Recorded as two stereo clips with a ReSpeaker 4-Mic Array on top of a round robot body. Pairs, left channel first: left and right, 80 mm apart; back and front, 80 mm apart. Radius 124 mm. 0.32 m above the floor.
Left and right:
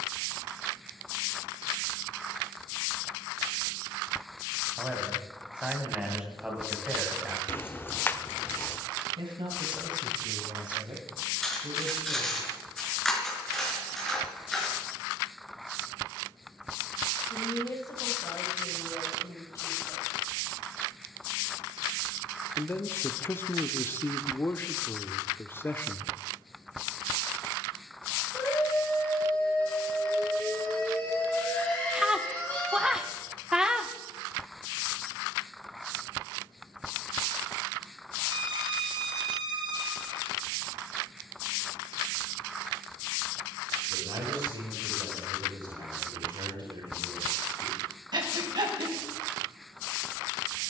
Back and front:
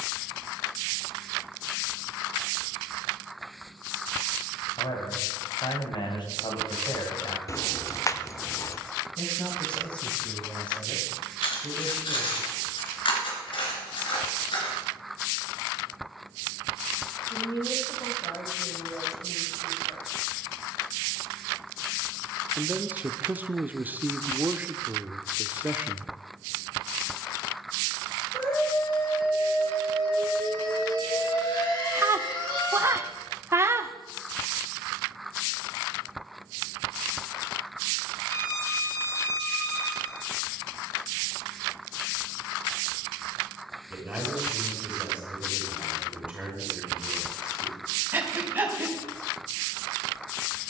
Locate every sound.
4.8 s a man speaking: 170° right, 3.5 m
7.5 s ticking: 145° left, 1.0 m
9.2 s a man speaking: 105° right, 3 m
11.4 s cutlery clinking: 175° left, 4 m
17.3 s a woman speaking: 135° left, 3 m
22.6 s a man speaking: 50° left, 0.9 m
28.3 s a scream: 155° left, 4 m
31.9 s a scream: 15° right, 1.2 m
38.3 s a violin: 120° right, 1.5 m
43.9 s a man speaking: 75° right, 7.5 m
48.1 s breathing: 65° right, 3 m